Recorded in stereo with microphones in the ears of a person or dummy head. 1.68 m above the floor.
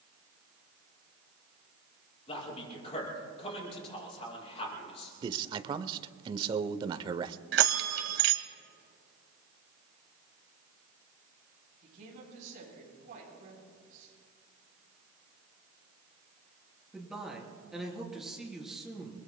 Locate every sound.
2.3 s a man speaking: 30° left (ahead or behind), 5.5 m
5.2 s a man speaking: 30° right (ahead or behind), 0.7 m
7.5 s a bell: 65° right (ahead or behind), 1.1 m
11.8 s a woman speaking: 50° right (ahead or behind), 8 m
16.9 s a man speaking: 5° right (ahead or behind), 3.5 m